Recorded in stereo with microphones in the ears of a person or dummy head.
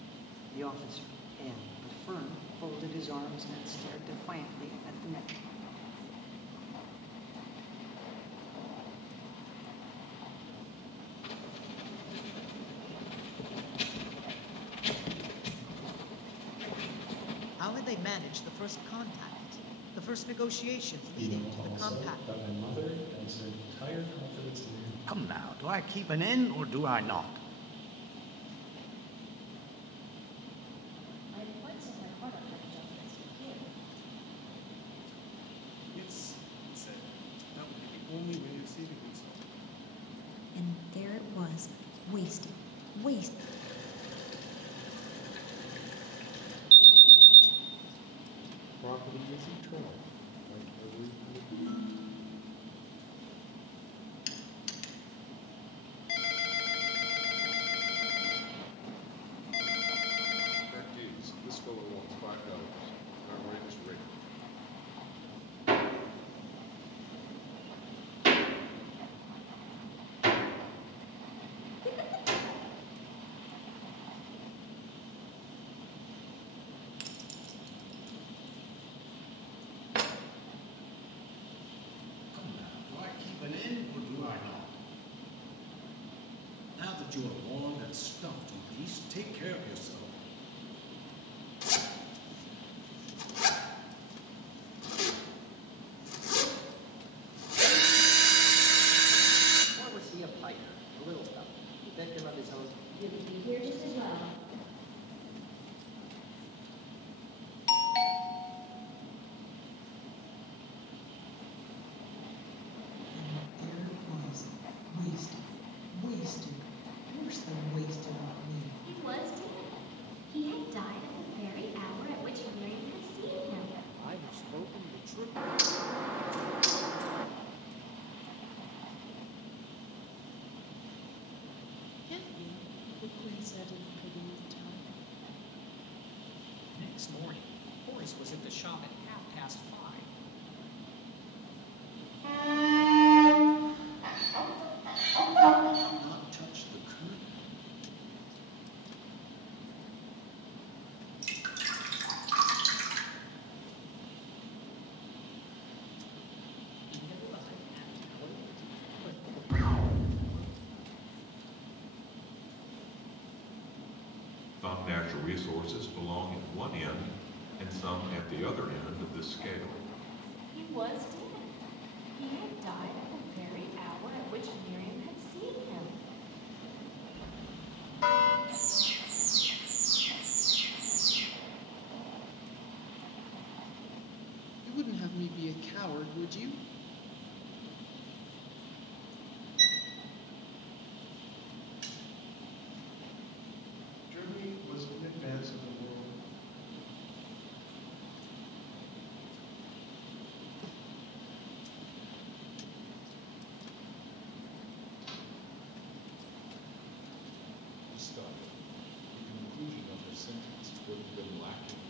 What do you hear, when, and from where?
0.5 s a man speaking: 10° right (ahead or behind), 0.9 m
5.3 s a finger snap: 55° right (ahead or behind), 5 m
11.2 s writing: 30° left (ahead or behind), 0.8 m
17.6 s a man speaking: 65° left (ahead or behind), 0.6 m
21.2 s a man speaking: 20° right (ahead or behind), 4.5 m
25.1 s a man speaking: 25° right (ahead or behind), 0.5 m
31.3 s a woman speaking: 35° right (ahead or behind), 2.5 m
35.9 s a man speaking: 45° left (ahead or behind), 0.6 m
40.5 s a woman speaking: 65° left (ahead or behind), 0.7 m
43.4 s boiling: 55° left (ahead or behind), 2 m
46.7 s an alarm: 50° right (ahead or behind), 1.3 m
48.8 s a man speaking: 30° left (ahead or behind), 0.6 m
51.5 s a ringtone: 30° left (ahead or behind), 3.5 m
54.3 s crushing: 40° left (ahead or behind), 1.2 m
56.1 s a ringtone: 55° left (ahead or behind), 1.0 m
60.7 s a man speaking: 25° left (ahead or behind), 1.2 m
65.7 s hammering: 40° right (ahead or behind), 2 m
71.8 s a giggle: 60° left (ahead or behind), 0.9 m
77.0 s keys jangling: 55° right (ahead or behind), 1.0 m
82.3 s a man speaking: 35° right (ahead or behind), 3 m
86.8 s a man speaking: 80° right, 3.5 m
91.6 s a zipper: 75° left (ahead or behind), 1.4 m
97.6 s a drill: 60° right (ahead or behind), 1.1 m
99.8 s a man speaking: 35° right (ahead or behind), 1.6 m
102.9 s a woman speaking: 40° right (ahead or behind), 2.5 m
107.7 s a doorbell: 15° left (ahead or behind), 1.3 m
113.1 s a woman speaking: 25° left (ahead or behind), 2.5 m
118.8 s a woman speaking: 85° right, 4.5 m
124.0 s a man speaking: 45° right (ahead or behind), 0.6 m
125.4 s a bird: 15° right (ahead or behind), 0.8 m
132.1 s a woman speaking: 35° left (ahead or behind), 1.3 m
136.7 s a man speaking: 60° left (ahead or behind), 0.9 m
142.2 s a shout: 55° right (ahead or behind), 3 m
146.0 s a woman speaking: 85° right, 1.2 m
151.2 s dripping: 55° right (ahead or behind), 3 m
156.9 s a man speaking: 65° left (ahead or behind), 1.3 m
159.5 s an explosion: 15° right (ahead or behind), 1.7 m
164.6 s a man speaking: 5° right (ahead or behind), 2.5 m
170.5 s a woman speaking: 55° right (ahead or behind), 2.5 m
177.2 s a bell: 70° left (ahead or behind), 0.9 m
178.5 s an alarm: 40° right (ahead or behind), 2.5 m
184.6 s a woman speaking: 35° left (ahead or behind), 0.7 m
189.6 s a violin: 40° right (ahead or behind), 1.2 m
191.8 s a splash: 70° right (ahead or behind), 3 m
194.1 s a man speaking: 45° left (ahead or behind), 2.5 m
200.6 s a snare drum: 25° right (ahead or behind), 0.6 m
205.0 s a microwave: centre (ahead or behind), 3.5 m
207.9 s a man speaking: 50° right (ahead or behind), 1.9 m